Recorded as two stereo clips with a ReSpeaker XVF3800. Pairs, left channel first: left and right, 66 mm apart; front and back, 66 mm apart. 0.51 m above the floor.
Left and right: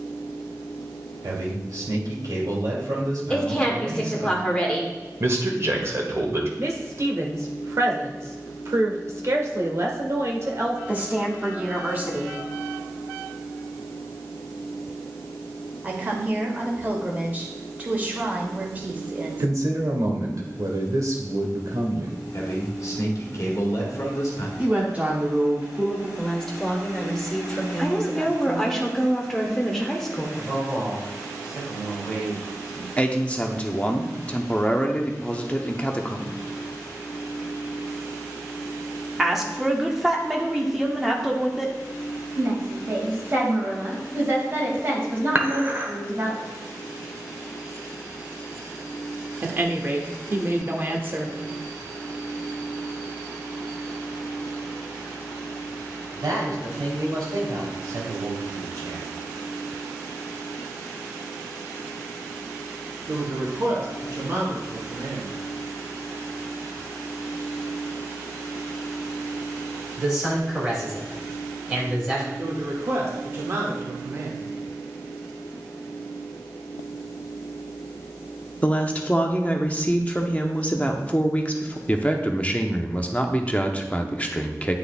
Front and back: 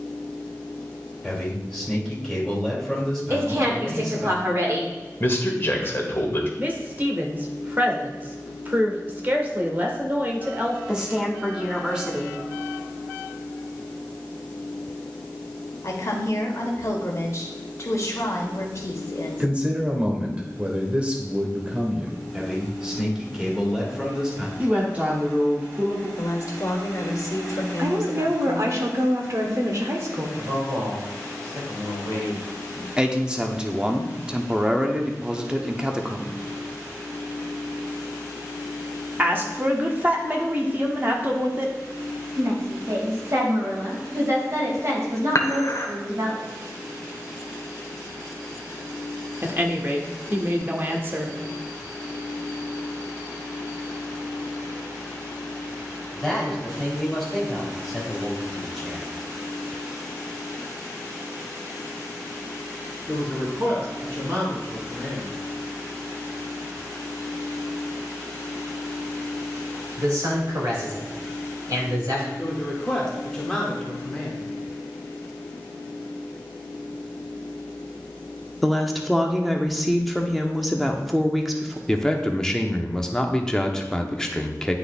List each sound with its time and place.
1.2 s a man speaking: 85° right, 3 m
3.3 s a woman speaking: 160° left, 1.5 m
5.2 s a man speaking: 50° right, 1.5 m
6.6 s a woman speaking: 120° right, 1.2 m
10.9 s a woman speaking: 115° right, 1.2 m
15.8 s a woman speaking: 30° right, 1.6 m
19.4 s a man speaking: 110° right, 1.4 m
22.3 s a man speaking: 100° left, 1.6 m
24.6 s a woman speaking: 130° right, 1.3 m
26.2 s a woman speaking: 5° left, 1.4 m
27.8 s a woman speaking: 170° left, 1.1 m
30.4 s a man speaking: 165° right, 2.5 m
33.0 s a man speaking: 125° left, 0.7 m
39.2 s a woman speaking: 170° right, 1.0 m
42.4 s a woman speaking: 140° right, 2.5 m
45.4 s dishes clattering: 35° right, 0.9 m
49.4 s a woman speaking: 135° right, 0.9 m
56.1 s a man speaking: 90° right, 3 m
63.1 s a man speaking: 130° right, 3.5 m
70.0 s a man speaking: 160° right, 2.5 m
72.4 s a man speaking: 75° right, 1.2 m
78.6 s a woman speaking: 90° left, 0.7 m
81.9 s a man speaking: 65° left, 0.7 m